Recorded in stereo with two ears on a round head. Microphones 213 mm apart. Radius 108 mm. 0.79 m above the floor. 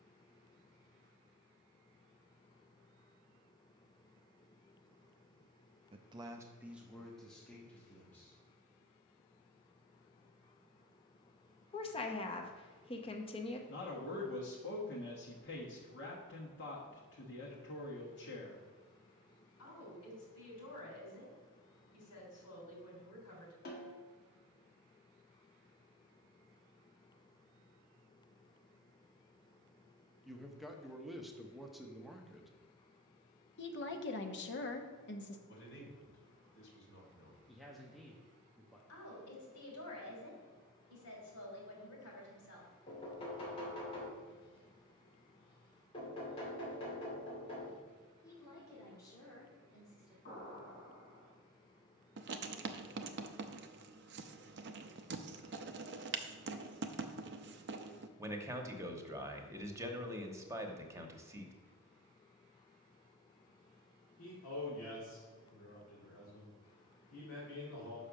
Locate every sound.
5.9 s a man speaking: 25° right (ahead or behind), 0.5 m; by 8.4 s 10° left (ahead or behind), 1.6 m
11.7 s a woman speaking: 25° left (ahead or behind), 0.8 m
13.7 s a man speaking: 55° left (ahead or behind), 1.4 m
19.6 s a woman speaking: 70° left (ahead or behind), 3.5 m
23.6 s a snare drum: 45° left (ahead or behind), 1.6 m
30.2 s a man speaking: centre (ahead or behind), 0.7 m
33.6 s a woman speaking: 55° left (ahead or behind), 0.9 m
35.5 s a man speaking: 50° left (ahead or behind), 2.5 m
37.5 s a man speaking: centre (ahead or behind), 0.7 m
38.9 s a woman speaking: 70° left (ahead or behind), 3.5 m
42.9 s knocking: 25° left (ahead or behind), 2.5 m
48.2 s a woman speaking: 15° left (ahead or behind), 1.8 m
50.2 s an explosion: 40° left (ahead or behind), 3.5 m
52.2 s writing: 50° right (ahead or behind), 0.5 m
58.2 s a man speaking: 15° right (ahead or behind), 1.0 m
64.2 s a man speaking: 65° left (ahead or behind), 2.5 m